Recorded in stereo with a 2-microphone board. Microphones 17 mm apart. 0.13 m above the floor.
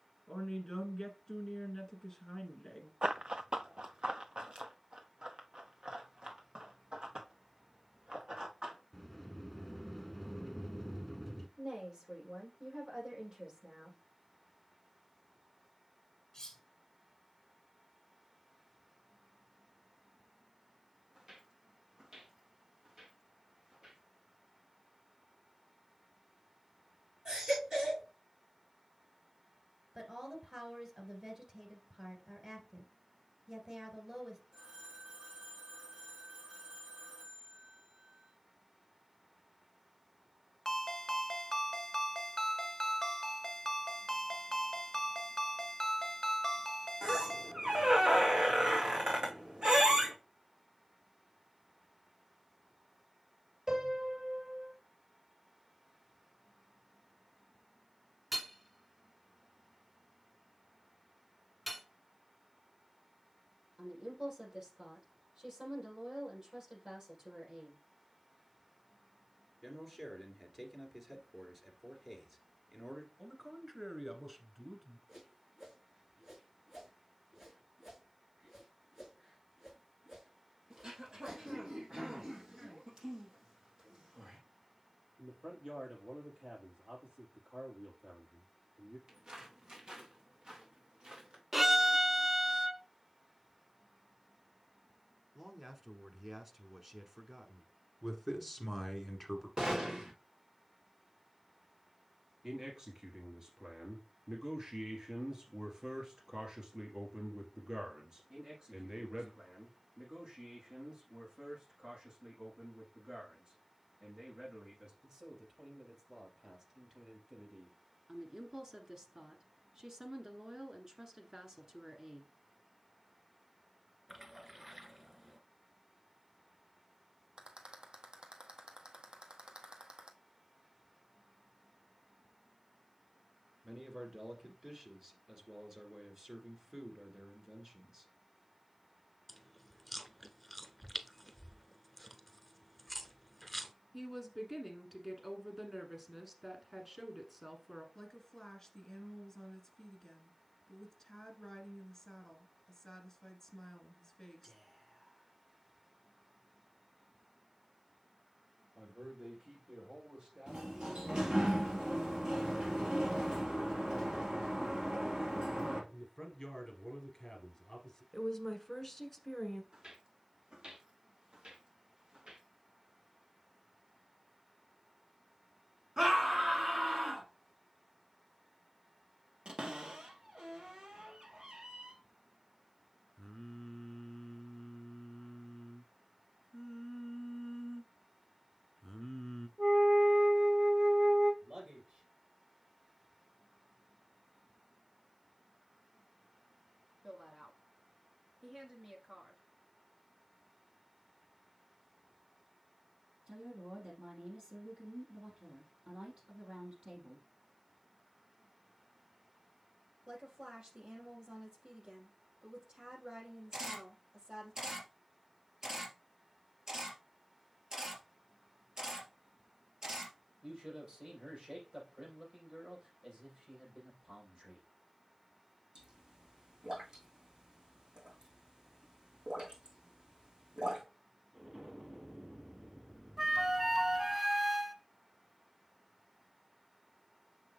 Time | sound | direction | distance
0.3 | a woman speaking | 20° left (ahead or behind) | 1.8 m
3.0 | running footsteps | 80° right | 0.5 m
8.9 | a sliding door | centre (ahead or behind) | 0.6 m
11.6 | a woman speaking | 50° right (ahead or behind) | 4.5 m
16.3 | cutlery clinking | 35° left (ahead or behind) | 1.7 m
21.1 | footsteps | 40° right (ahead or behind) | 1.5 m
27.2 | a baby crying | 50° right (ahead or behind) | 5.5 m
29.9 | a woman speaking | 30° right (ahead or behind) | 2 m
34.5 | a phone ringing | 70° right (ahead or behind) | 5 m
40.6 | a ringtone | 25° left (ahead or behind) | 0.7 m
47.0 | a squeak | 75° right (ahead or behind) | 2 m
53.7 | a piano | 30° right (ahead or behind) | 2.0 m
58.3 | hammering | 10° right (ahead or behind) | 1.0 m
63.8 | a woman speaking | 50° right (ahead or behind) | 5 m
69.6 | a man speaking | 15° right (ahead or behind) | 2 m
73.2 | a man speaking | 5° right (ahead or behind) | 1.3 m
75.1 | a whoosh | 40° right (ahead or behind) | 3.5 m
80.7 | throat clearing | 60° right (ahead or behind) | 3 m
85.2 | a man speaking | 60° right (ahead or behind) | 5 m
89.1 | footsteps | 60° right (ahead or behind) | 3.5 m
91.5 | a violin | 20° right (ahead or behind) | 0.5 m
95.3 | a man speaking | 20° right (ahead or behind) | 1.1 m
98.0 | a man speaking | 10° right (ahead or behind) | 1.5 m
99.6 | a gunshot | 70° right (ahead or behind) | 2.5 m
102.4 | a man speaking | 45° right (ahead or behind) | 1.9 m
108.3 | a man speaking | 75° right (ahead or behind) | 5.5 m
115.0 | a man speaking | 40° right (ahead or behind) | 4 m
118.1 | a woman speaking | 40° right (ahead or behind) | 1.4 m
124.1 | a splash | 15° right (ahead or behind) | 1.5 m
127.4 | a rattle | 75° right (ahead or behind) | 0.9 m
133.6 | a man speaking | 35° right (ahead or behind) | 2 m
139.3 | chewing | 5° left (ahead or behind) | 0.6 m
143.9 | a woman speaking | 10° right (ahead or behind) | 1.2 m
147.9 | a woman speaking | 20° left (ahead or behind) | 1.7 m
154.4 | whispering | 20° right (ahead or behind) | 1.6 m
158.8 | a man speaking | 75° right (ahead or behind) | 4.5 m
160.5 | a sliding door | 65° right (ahead or behind) | 3 m
165.9 | a man speaking | 25° left (ahead or behind) | 1.9 m
168.1 | a woman speaking | 15° left (ahead or behind) | 1.1 m
169.7 | footsteps | 60° right (ahead or behind) | 1.9 m
176.0 | a scream | 35° right (ahead or behind) | 1.8 m
179.4 | a cupboard door | 65° right (ahead or behind) | 1.5 m
183.2 | singing | 10° left (ahead or behind) | 0.7 m
189.6 | a flute | 50° right (ahead or behind) | 3.5 m
191.4 | a man speaking | 65° right (ahead or behind) | 3 m
197.0 | a woman speaking | 40° right (ahead or behind) | 1.6 m
203.3 | a woman speaking | 75° right (ahead or behind) | 4 m
210.1 | a woman speaking | 75° right (ahead or behind) | 4 m
213.5 | a camera shutter | 45° right (ahead or behind) | 2.5 m
220.4 | a man speaking | 55° right (ahead or behind) | 5.5 m
225.8 | a pop | 80° right | 3.5 m
231.3 | an explosion | 35° right (ahead or behind) | 4 m
233.2 | a flute | 10° right (ahead or behind) | 0.6 m